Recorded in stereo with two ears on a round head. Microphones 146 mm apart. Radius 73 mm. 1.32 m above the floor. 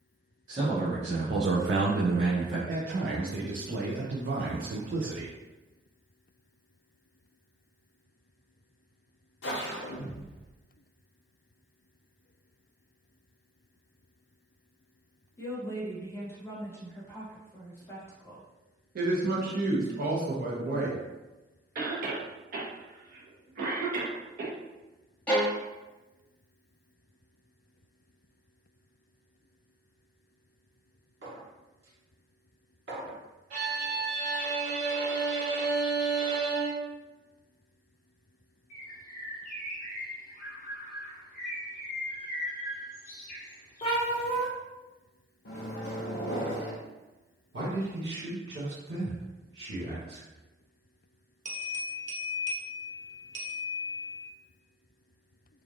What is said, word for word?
Similar examples are found in the manufacturing. At times they display a divine simplicity. The old lady began to rummage in her pocket for her spectacle. It is much used also by the white. Why did he shoot just then? She asked.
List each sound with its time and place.
0.5 s a man speaking: 25° right (ahead or behind), 0.9 m; by 2.6 s 40° right (ahead or behind), 0.8 m
2.7 s a man speaking: 60° right (ahead or behind), 0.6 m
9.4 s a whoosh: 75° left (ahead or behind), 0.6 m
15.4 s a woman speaking: 15° left (ahead or behind), 1.2 m
18.9 s a woman speaking: 60° right (ahead or behind), 0.9 m
21.8 s a cough: 55° right (ahead or behind), 1.0 m
25.3 s a violin: 10° left (ahead or behind), 1.3 m
31.2 s a clink: 75° right (ahead or behind), 1.8 m
33.5 s a violin: 55° right (ahead or behind), 1.7 m
38.7 s a bird: 55° left (ahead or behind), 0.7 m
43.8 s a cat meowing: 35° left (ahead or behind), 0.8 m
45.5 s a microwave: 65° left (ahead or behind), 0.7 m
47.5 s a man speaking: 80° right, 2.0 m
51.5 s a bell: 40° right (ahead or behind), 0.8 m